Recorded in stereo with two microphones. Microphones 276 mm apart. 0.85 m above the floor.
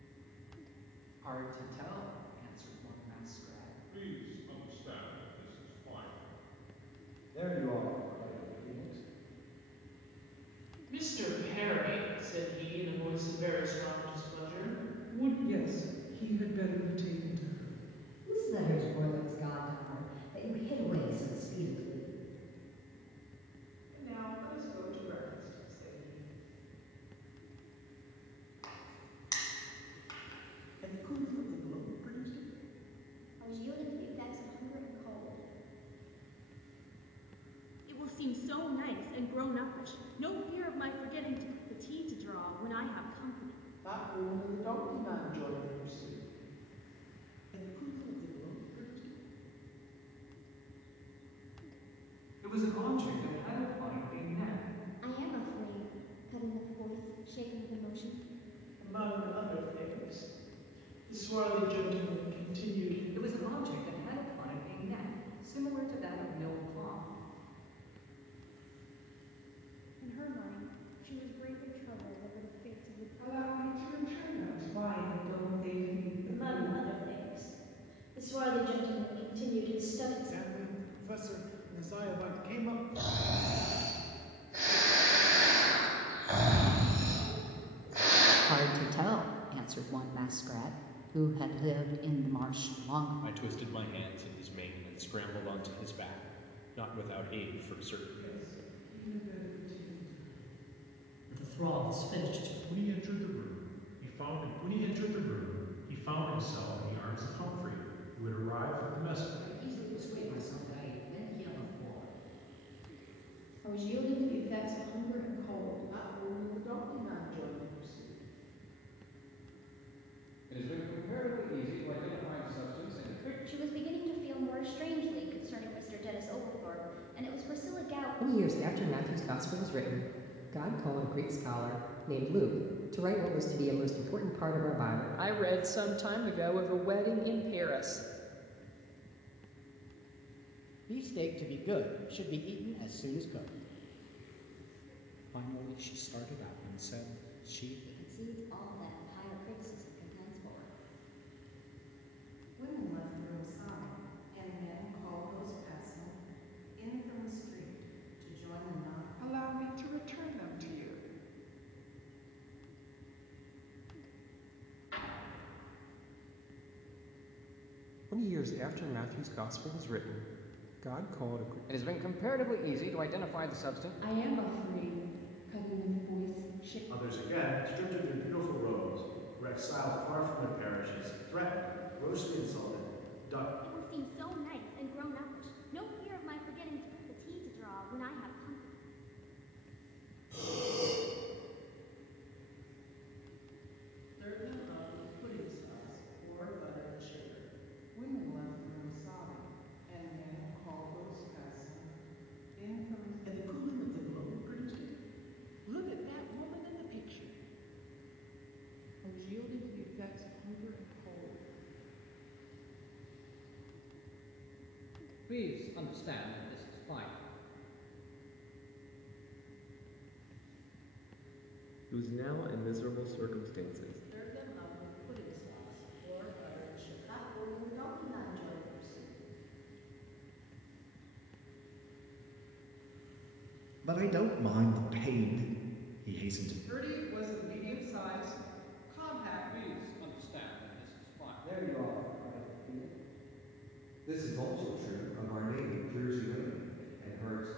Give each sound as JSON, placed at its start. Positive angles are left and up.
{"t": 1.2, "sound": "a woman speaking", "side_deg": -10, "distance_m": 1.5}
{"t": 3.9, "sound": "a man speaking", "side_deg": -60, "distance_m": 2.0}
{"t": 7.3, "sound": "a man speaking", "side_deg": 20, "distance_m": 1.4}
{"t": 10.9, "sound": "a woman speaking", "side_deg": -35, "distance_m": 2.5}
{"t": 15.4, "sound": "a woman speaking", "side_deg": 45, "distance_m": 1.4}
{"t": 18.3, "sound": "a woman speaking", "side_deg": 30, "distance_m": 4.0}
{"t": 23.9, "sound": "a woman speaking", "side_deg": -55, "distance_m": 3.0}
{"t": 28.6, "sound": "a crack", "side_deg": 15, "distance_m": 1.8}
{"t": 30.8, "sound": "a man speaking", "side_deg": 10, "distance_m": 1.9}
{"t": 33.4, "sound": "a woman speaking", "side_deg": -75, "distance_m": 1.7}
{"t": 37.9, "sound": "a woman speaking", "side_deg": 45, "distance_m": 0.7}
{"t": 43.8, "sound": "a woman speaking", "side_deg": 10, "distance_m": 1.9}
{"t": 47.5, "sound": "a man speaking", "side_deg": 25, "distance_m": 1.2}
{"t": 52.4, "sound": "a man speaking", "side_deg": -70, "distance_m": 3.5}
{"t": 55.0, "sound": "a woman speaking", "side_deg": 40, "distance_m": 0.9}
{"t": 58.8, "sound": "a woman speaking", "side_deg": -70, "distance_m": 4.0}
{"t": 63.1, "sound": "a man speaking", "side_deg": -60, "distance_m": 2.0}
{"t": 70.0, "sound": "a woman speaking", "side_deg": 30, "distance_m": 0.6}
{"t": 73.2, "sound": "a woman speaking", "side_deg": 40, "distance_m": 3.0}
{"t": 74.7, "sound": "a woman speaking", "side_deg": -35, "distance_m": 2.0}
{"t": 76.3, "sound": "a woman speaking", "side_deg": -25, "distance_m": 1.6}
{"t": 80.2, "sound": "a man speaking", "side_deg": -35, "distance_m": 1.4}
{"t": 83.0, "sound": "snoring", "side_deg": -30, "distance_m": 1.7}
{"t": 88.5, "sound": "a woman speaking", "side_deg": -15, "distance_m": 0.6}
{"t": 93.2, "sound": "a man speaking", "side_deg": 20, "distance_m": 0.8}
{"t": 98.1, "sound": "a woman speaking", "side_deg": 35, "distance_m": 3.0}
{"t": 101.3, "sound": "a man speaking", "side_deg": 55, "distance_m": 1.6}
{"t": 102.7, "sound": "a man speaking", "side_deg": -40, "distance_m": 0.9}
{"t": 104.6, "sound": "a man speaking", "side_deg": -60, "distance_m": 2.5}
{"t": 109.4, "sound": "a man speaking", "side_deg": 70, "distance_m": 2.5}
{"t": 113.6, "sound": "a woman speaking", "side_deg": 30, "distance_m": 2.0}
{"t": 115.9, "sound": "a woman speaking", "side_deg": -40, "distance_m": 1.3}
{"t": 120.5, "sound": "a man speaking", "side_deg": 30, "distance_m": 1.4}
{"t": 123.5, "sound": "a woman speaking", "side_deg": -5, "distance_m": 1.7}
{"t": 128.2, "sound": "a man speaking", "side_deg": -10, "distance_m": 0.7}
{"t": 135.1, "sound": "a woman speaking", "side_deg": -15, "distance_m": 0.6}
{"t": 140.9, "sound": "a man speaking", "side_deg": 20, "distance_m": 0.5}
{"t": 145.3, "sound": "a man speaking", "side_deg": 40, "distance_m": 0.6}
{"t": 147.9, "sound": "a woman speaking", "side_deg": 35, "distance_m": 1.1}
{"t": 152.6, "sound": "a woman speaking", "side_deg": -55, "distance_m": 2.0}
{"t": 159.2, "sound": "a woman speaking", "side_deg": -75, "distance_m": 0.9}
{"t": 164.9, "sound": "an explosion", "side_deg": 50, "distance_m": 1.0}
{"t": 168.1, "sound": "a man speaking", "side_deg": -10, "distance_m": 0.5}
{"t": 171.7, "sound": "a man speaking", "side_deg": 10, "distance_m": 0.6}
{"t": 174.0, "sound": "a woman speaking", "side_deg": 40, "distance_m": 1.2}
{"t": 176.9, "sound": "a man speaking", "side_deg": 80, "distance_m": 1.9}
{"t": 183.6, "sound": "a woman speaking", "side_deg": 5, "distance_m": 0.7}
{"t": 190.3, "sound": "breathing", "side_deg": 10, "distance_m": 2.5}
{"t": 194.2, "sound": "a woman speaking", "side_deg": 65, "distance_m": 1.5}
{"t": 197.9, "sound": "a woman speaking", "side_deg": 5, "distance_m": 1.4}
{"t": 203.2, "sound": "a man speaking", "side_deg": -70, "distance_m": 2.5}
{"t": 205.7, "sound": "a woman speaking", "side_deg": -50, "distance_m": 0.7}
{"t": 209.0, "sound": "a woman speaking", "side_deg": -30, "distance_m": 1.0}
{"t": 215.3, "sound": "a man speaking", "side_deg": 40, "distance_m": 0.6}
{"t": 221.9, "sound": "a man speaking", "side_deg": 50, "distance_m": 0.6}
{"t": 224.1, "sound": "a woman speaking", "side_deg": -55, "distance_m": 1.6}
{"t": 227.1, "sound": "a woman speaking", "side_deg": -45, "distance_m": 2.5}
{"t": 233.8, "sound": "a man speaking", "side_deg": -40, "distance_m": 0.6}
{"t": 236.7, "sound": "a woman speaking", "side_deg": -55, "distance_m": 1.7}
{"t": 239.5, "sound": "a man speaking", "side_deg": 25, "distance_m": 1.4}
{"t": 241.4, "sound": "a man speaking", "side_deg": -20, "distance_m": 1.6}
{"t": 244.1, "sound": "a man speaking", "side_deg": -15, "distance_m": 1.8}